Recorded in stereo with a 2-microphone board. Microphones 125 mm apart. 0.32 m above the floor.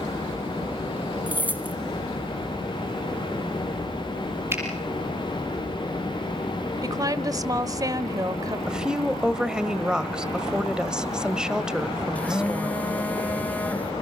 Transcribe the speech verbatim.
We climbed a small sandhill. A few overhanging rocks afforded us some shelter from the storm.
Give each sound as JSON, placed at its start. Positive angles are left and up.
{"t": 1.3, "sound": "keys jangling", "side_deg": -15, "distance_m": 1.5}
{"t": 4.5, "sound": "a finger snap", "side_deg": -20, "distance_m": 6.0}
{"t": 6.8, "sound": "a woman speaking", "side_deg": -30, "distance_m": 0.9}
{"t": 8.7, "sound": "a woman speaking", "side_deg": -5, "distance_m": 1.2}
{"t": 12.2, "sound": "a phone buzzing", "side_deg": 10, "distance_m": 1.0}